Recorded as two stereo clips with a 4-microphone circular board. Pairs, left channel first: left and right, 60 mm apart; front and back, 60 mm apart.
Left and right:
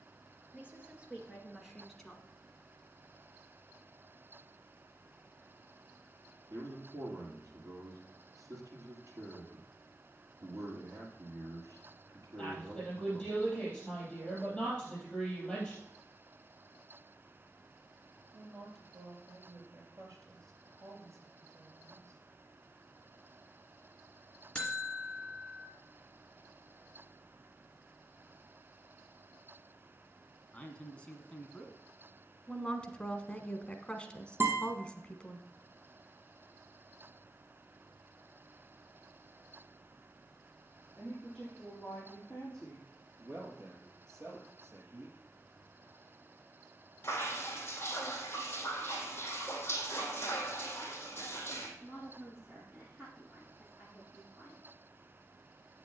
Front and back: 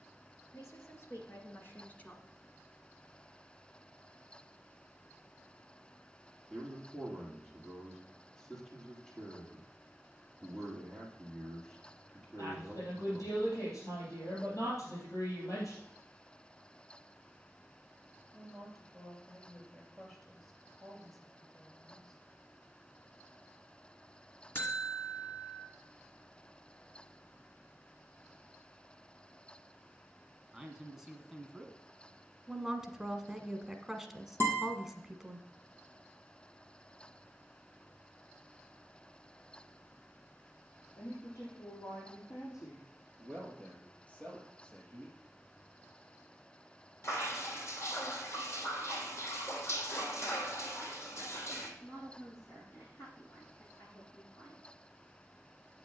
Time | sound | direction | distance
0.5 | a woman speaking | 30° right | 3 m
6.5 | a man speaking | 80° right | 3 m
12.4 | a woman speaking | 10° left | 4 m
18.3 | a woman speaking | 80° right | 3.5 m
24.6 | a buzzer | 20° left | 2 m
30.5 | a man speaking | 110° left | 1.6 m
32.5 | a woman speaking | 110° left | 1.0 m
34.4 | a guitar | 45° right | 3 m
41.0 | a woman speaking | straight ahead | 4 m
43.2 | a man speaking | 65° right | 3.5 m
47.0 | dripping | 40° left | 2.5 m
51.8 | a woman speaking | 25° right | 6.5 m